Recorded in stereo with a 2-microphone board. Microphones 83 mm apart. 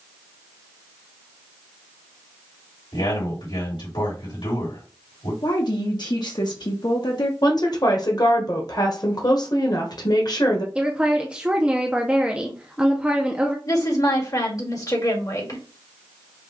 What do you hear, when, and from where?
2.9 s a man speaking: 75° left (ahead or behind), 3 m
5.4 s a woman speaking: 60° left (ahead or behind), 0.9 m
7.4 s a woman speaking: 50° left (ahead or behind), 1.0 m
10.8 s a woman speaking: 15° right (ahead or behind), 0.7 m
13.7 s a woman speaking: 45° left (ahead or behind), 1.8 m